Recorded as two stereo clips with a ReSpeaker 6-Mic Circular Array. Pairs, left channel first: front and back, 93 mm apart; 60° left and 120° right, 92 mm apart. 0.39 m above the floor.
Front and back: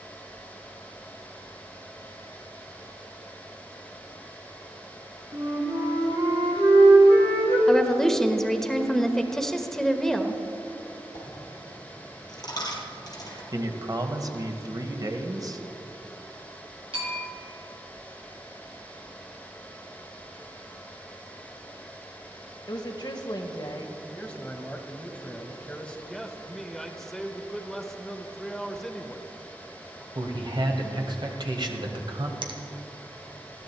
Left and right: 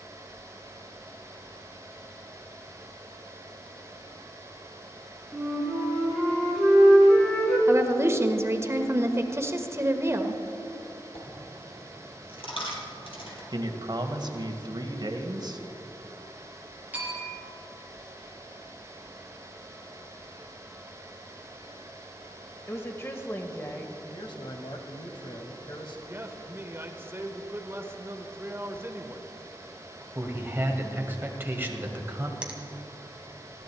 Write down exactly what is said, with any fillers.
A revolution is a return from the fictitious to the real. Can you promise me three days? It was a drizzling day. Here's my mark in the trail. Harris, yeah, me, I'd say we couldn't last another three hours anyway. We had an expectation that the con-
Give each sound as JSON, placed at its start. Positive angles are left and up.
{"t": 5.3, "sound": "a flute", "azimuth_deg": 155, "distance_m": 4.5}
{"t": 7.7, "sound": "a woman speaking", "azimuth_deg": -85, "distance_m": 1.1}
{"t": 11.2, "sound": "a dropped coin", "azimuth_deg": 45, "distance_m": 3.0}
{"t": 13.5, "sound": "a man speaking", "azimuth_deg": -145, "distance_m": 1.5}
{"t": 16.9, "sound": "a bell", "azimuth_deg": 170, "distance_m": 7.0}
{"t": 22.7, "sound": "a woman speaking", "azimuth_deg": 5, "distance_m": 1.6}
{"t": 24.1, "sound": "a man speaking", "azimuth_deg": 75, "distance_m": 1.9}
{"t": 26.1, "sound": "a man speaking", "azimuth_deg": -85, "distance_m": 1.1}
{"t": 30.1, "sound": "a man speaking", "azimuth_deg": 180, "distance_m": 2.0}
{"t": 32.4, "sound": "a finger snap", "azimuth_deg": 160, "distance_m": 2.0}